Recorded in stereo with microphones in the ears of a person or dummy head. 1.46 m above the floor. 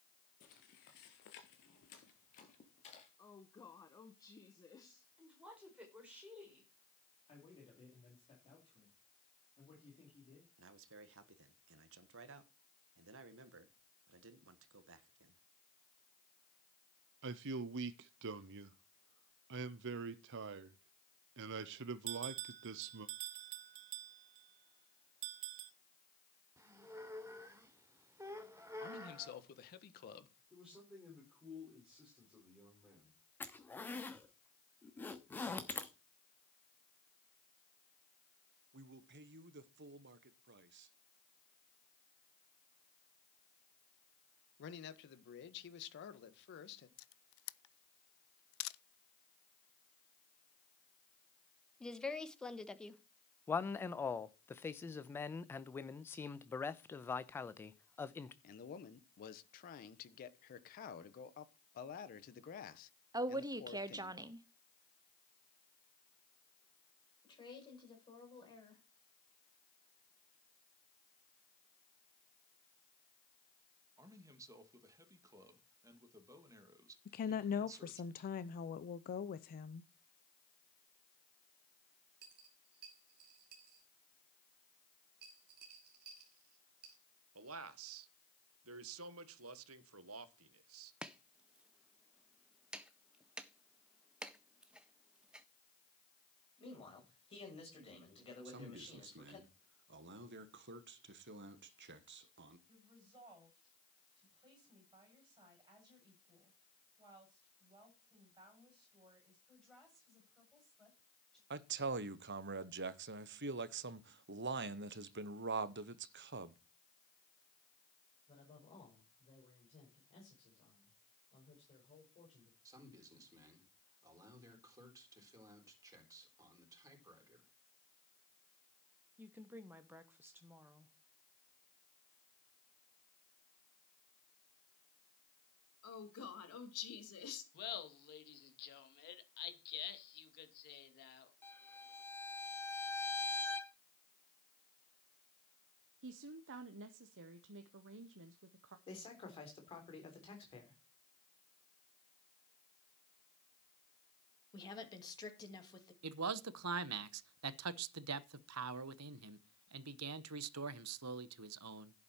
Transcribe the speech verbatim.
Oh god, oh Jesus. And what if it were she? I waited a bit and then stepped out to him. And what do you think he did? And I was very happy then, and I jumped right out. And then I remembered, but I didn't want to go back again. I feel weak, Donya. I am very tired, and I should have liked it this moment. Arming himself with a heavy club. There was something in the cool insistence of the young man. We will pay you the full market price. Running up to the bridge, he was startled at first. And it is very splendid of you. One and all, the faces of men and women seemed bereft of vitality, of int- And the woman was trying to get her cow to go up a ladder to the grass. Oh, what do you care, thing. Johnny? Betrayed into deplorable error. Arming himself with a heavy club and with a bow and arrows. We cannot know for some time how it will go with him. Alas, there is so much lusting for loftiness. Meanwhile, he and Mister Damon, together with their machinist, were kept... allow their clerks to fill out checks on... You've resolved to place me by your side as your equal, whilst wealth in boundless store is... Her dress was a purple slip... I tell you, Comrade Jackson, I feel like some lion that has been robbed of its cub. But above all, they were intent on Essex's army, on which their whole fortune... Some businessmen allow their clerks to fill out checks on the typewriter. You can bring my breakfast tomorrow. Oh god, oh Jesus. Well, ladies and gentlemen, I guess you could say that... He soon found it necessary to make arrangements with the car... They sacrificed the property of the taxpayer. We haven't been strict enough with the... It was the climax that touched the depth of power within him and began to restore him slowly to his own.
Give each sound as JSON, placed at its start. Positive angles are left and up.
{"t": 0.4, "sound": "footsteps", "side_deg": 45, "distance_m": 2.5}
{"t": 3.2, "sound": "a woman speaking", "side_deg": 15, "distance_m": 1.1}
{"t": 5.2, "sound": "a woman speaking", "side_deg": -5, "distance_m": 4.5}
{"t": 7.3, "sound": "a man speaking", "side_deg": 25, "distance_m": 3.0}
{"t": 10.6, "sound": "a man speaking", "side_deg": -65, "distance_m": 1.3}
{"t": 17.2, "sound": "a man speaking", "side_deg": -65, "distance_m": 0.6}
{"t": 22.1, "sound": "a bell", "side_deg": -30, "distance_m": 0.6}
{"t": 26.6, "sound": "a squeak", "side_deg": -10, "distance_m": 1.9}
{"t": 28.8, "sound": "a man speaking", "side_deg": 55, "distance_m": 1.5}
{"t": 30.5, "sound": "a man speaking", "side_deg": -5, "distance_m": 5.5}
{"t": 33.4, "sound": "a zipper", "side_deg": 15, "distance_m": 1.2}
{"t": 38.7, "sound": "a man speaking", "side_deg": -55, "distance_m": 1.0}
{"t": 44.6, "sound": "a man speaking", "side_deg": 65, "distance_m": 1.4}
{"t": 47.0, "sound": "a camera shutter", "side_deg": 75, "distance_m": 0.6}
{"t": 51.8, "sound": "a woman speaking", "side_deg": 5, "distance_m": 1.2}
{"t": 53.5, "sound": "a man speaking", "side_deg": 15, "distance_m": 0.8}
{"t": 58.4, "sound": "a man speaking", "side_deg": 50, "distance_m": 1.2}
{"t": 63.1, "sound": "a woman speaking", "side_deg": -20, "distance_m": 0.8}
{"t": 67.2, "sound": "a woman speaking", "side_deg": 20, "distance_m": 7.0}
{"t": 74.0, "sound": "a man speaking", "side_deg": -15, "distance_m": 1.9}
{"t": 77.0, "sound": "a woman speaking", "side_deg": 40, "distance_m": 0.6}
{"t": 82.2, "sound": "a dropped coin", "side_deg": -45, "distance_m": 1.9}
{"t": 87.3, "sound": "a man speaking", "side_deg": -80, "distance_m": 1.4}
{"t": 91.0, "sound": "chopping", "side_deg": -5, "distance_m": 0.6}
{"t": 96.6, "sound": "a man speaking", "side_deg": 30, "distance_m": 7.0}
{"t": 98.5, "sound": "a man speaking", "side_deg": -55, "distance_m": 1.1}
{"t": 102.7, "sound": "a woman speaking", "side_deg": -20, "distance_m": 6.5}
{"t": 109.5, "sound": "a woman speaking", "side_deg": 5, "distance_m": 7.0}
{"t": 111.5, "sound": "a man speaking", "side_deg": -55, "distance_m": 0.9}
{"t": 118.3, "sound": "a man speaking", "side_deg": 30, "distance_m": 5.0}
{"t": 122.7, "sound": "a man speaking", "side_deg": -15, "distance_m": 4.0}
{"t": 129.2, "sound": "a woman speaking", "side_deg": -10, "distance_m": 1.3}
{"t": 135.8, "sound": "a woman speaking", "side_deg": 85, "distance_m": 2.5}
{"t": 137.5, "sound": "laughter", "side_deg": 55, "distance_m": 2.5}
{"t": 141.4, "sound": "a violin", "side_deg": 10, "distance_m": 0.6}
{"t": 146.0, "sound": "a woman speaking", "side_deg": -65, "distance_m": 0.8}
{"t": 148.9, "sound": "a man speaking", "side_deg": 25, "distance_m": 3.5}
{"t": 154.5, "sound": "a woman speaking", "side_deg": 25, "distance_m": 2.5}
{"t": 156.0, "sound": "a man speaking", "side_deg": -80, "distance_m": 0.9}